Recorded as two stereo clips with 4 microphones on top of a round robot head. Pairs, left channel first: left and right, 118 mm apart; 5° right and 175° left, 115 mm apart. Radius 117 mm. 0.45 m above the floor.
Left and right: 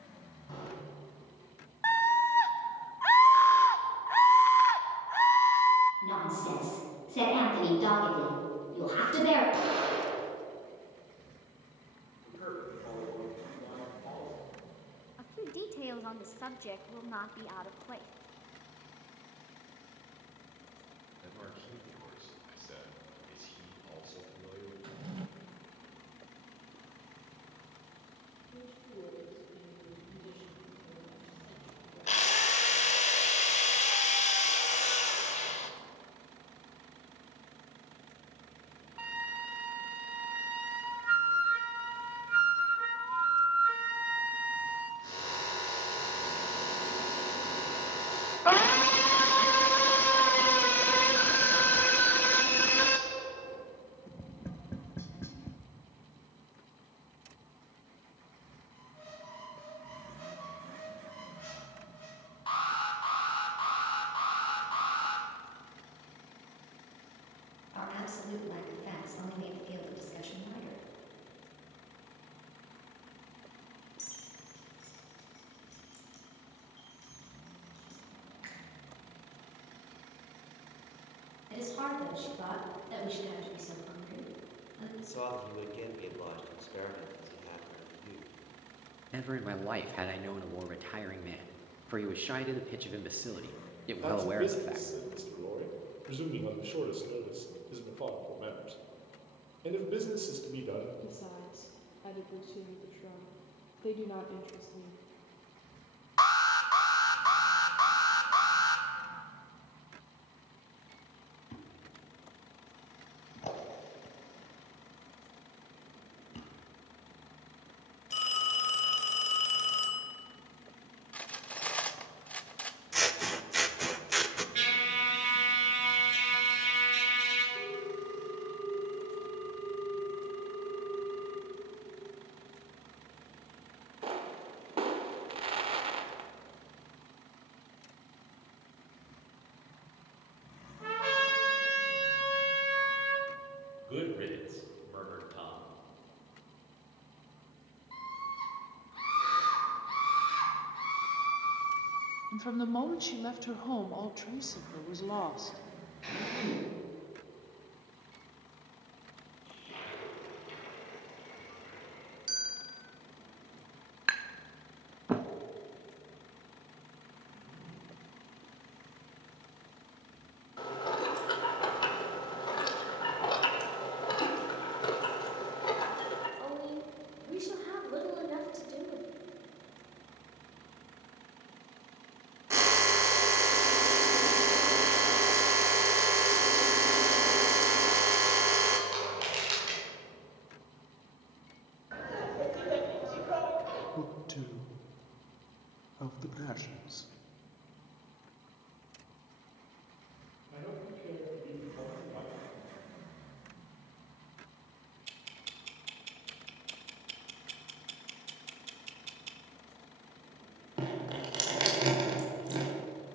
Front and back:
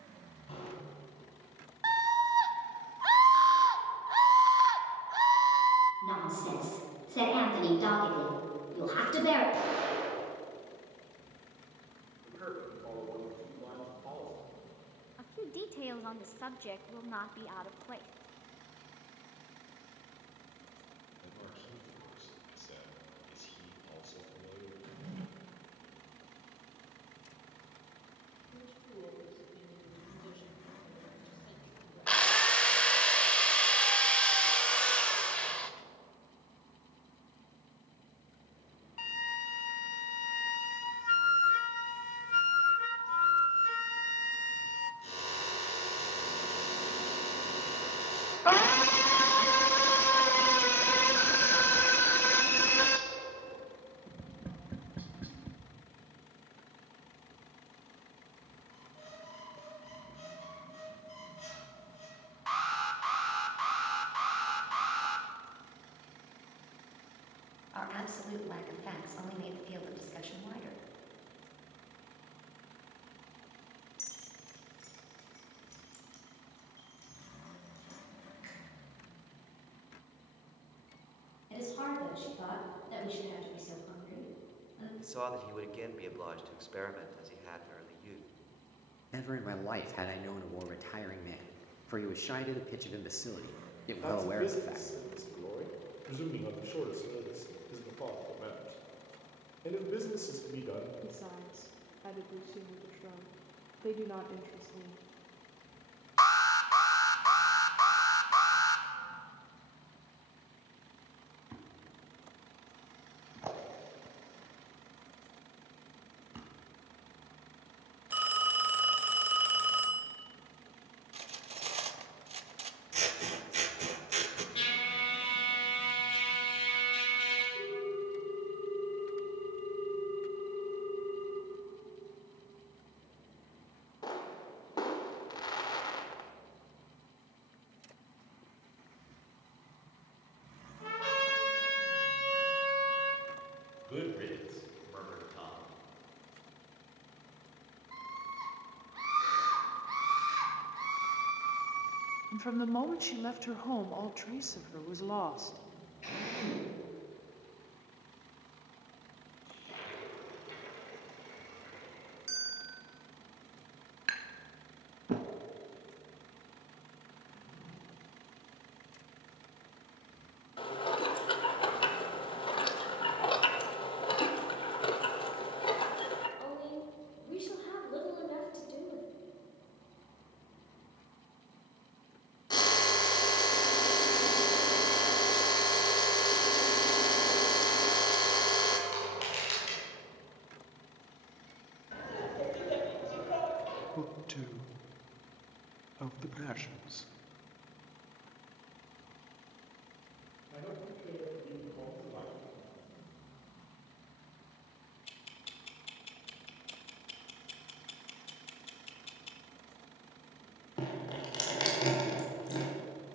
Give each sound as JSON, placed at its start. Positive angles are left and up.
{"t": 0.5, "sound": "a bicycle bell", "azimuth_deg": 30, "distance_m": 2.5}
{"t": 1.8, "sound": "a scream", "azimuth_deg": 150, "distance_m": 1.3}
{"t": 6.0, "sound": "a woman speaking", "azimuth_deg": 50, "distance_m": 7.0}
{"t": 9.5, "sound": "an explosion", "azimuth_deg": -135, "distance_m": 3.0}
{"t": 12.2, "sound": "a man speaking", "azimuth_deg": 110, "distance_m": 7.0}
{"t": 15.2, "sound": "a woman speaking", "azimuth_deg": 45, "distance_m": 0.8}
{"t": 21.2, "sound": "a man speaking", "azimuth_deg": -15, "distance_m": 2.0}
{"t": 24.8, "sound": "a drawer", "azimuth_deg": -135, "distance_m": 0.9}
{"t": 28.5, "sound": "a woman speaking", "azimuth_deg": 40, "distance_m": 3.0}
{"t": 32.1, "sound": "a drill", "azimuth_deg": 75, "distance_m": 1.1}
{"t": 39.0, "sound": "a flute", "azimuth_deg": -10, "distance_m": 0.6}
{"t": 45.0, "sound": "a drill", "azimuth_deg": 25, "distance_m": 4.5}
{"t": 48.5, "sound": "a scream", "azimuth_deg": 40, "distance_m": 0.9}
{"t": 54.1, "sound": "tapping", "azimuth_deg": 125, "distance_m": 0.9}
{"t": 58.7, "sound": "a squeak", "azimuth_deg": 15, "distance_m": 4.0}
{"t": 62.5, "sound": "an alarm", "azimuth_deg": 85, "distance_m": 2.5}
{"t": 67.7, "sound": "a woman speaking", "azimuth_deg": 75, "distance_m": 3.5}
{"t": 74.0, "sound": "keys jangling", "azimuth_deg": 65, "distance_m": 3.5}
{"t": 78.4, "sound": "a finger snap", "azimuth_deg": -135, "distance_m": 4.5}
{"t": 81.5, "sound": "a woman speaking", "azimuth_deg": -45, "distance_m": 4.0}
{"t": 85.0, "sound": "a man speaking", "azimuth_deg": 95, "distance_m": 1.7}
{"t": 89.1, "sound": "a man speaking", "azimuth_deg": -35, "distance_m": 1.0}
{"t": 94.0, "sound": "a man speaking", "azimuth_deg": -70, "distance_m": 1.9}
{"t": 101.0, "sound": "a woman speaking", "azimuth_deg": 110, "distance_m": 1.1}
{"t": 106.2, "sound": "an alarm", "azimuth_deg": 45, "distance_m": 1.0}
{"t": 111.5, "sound": "a thud", "azimuth_deg": 105, "distance_m": 1.7}
{"t": 118.1, "sound": "a phone ringing", "azimuth_deg": 100, "distance_m": 1.2}
{"t": 121.1, "sound": "cutlery clinking", "azimuth_deg": 165, "distance_m": 0.9}
{"t": 122.9, "sound": "scissors", "azimuth_deg": 180, "distance_m": 1.0}
{"t": 124.5, "sound": "a trumpet", "azimuth_deg": -55, "distance_m": 2.0}
{"t": 127.5, "sound": "a ringtone", "azimuth_deg": -10, "distance_m": 3.0}
{"t": 134.0, "sound": "a pop", "azimuth_deg": -55, "distance_m": 0.9}
{"t": 140.8, "sound": "a trumpet", "azimuth_deg": -20, "distance_m": 7.0}
{"t": 143.8, "sound": "a man speaking", "azimuth_deg": -90, "distance_m": 3.0}
{"t": 147.9, "sound": "a scream", "azimuth_deg": 125, "distance_m": 1.7}
{"t": 152.3, "sound": "a woman speaking", "azimuth_deg": 50, "distance_m": 0.9}
{"t": 156.0, "sound": "a drill", "azimuth_deg": 0, "distance_m": 5.5}
{"t": 159.5, "sound": "a toilet flushing", "azimuth_deg": 60, "distance_m": 3.5}
{"t": 162.3, "sound": "a bell", "azimuth_deg": -125, "distance_m": 1.6}
{"t": 164.1, "sound": "tapping", "azimuth_deg": -165, "distance_m": 0.8}
{"t": 167.3, "sound": "a drawer", "azimuth_deg": -65, "distance_m": 5.0}
{"t": 170.6, "sound": "dishes clattering", "azimuth_deg": 40, "distance_m": 1.0}
{"t": 176.4, "sound": "a woman speaking", "azimuth_deg": -35, "distance_m": 2.0}
{"t": 182.5, "sound": "a drill", "azimuth_deg": -35, "distance_m": 1.6}
{"t": 188.9, "sound": "crushing", "azimuth_deg": -35, "distance_m": 4.0}
{"t": 191.9, "sound": "laughter", "azimuth_deg": -25, "distance_m": 3.0}
{"t": 193.9, "sound": "a man speaking", "azimuth_deg": 75, "distance_m": 1.0}
{"t": 200.5, "sound": "a man speaking", "azimuth_deg": -75, "distance_m": 7.0}
{"t": 205.1, "sound": "ticking", "azimuth_deg": -50, "distance_m": 0.6}
{"t": 210.8, "sound": "dripping", "azimuth_deg": -50, "distance_m": 2.0}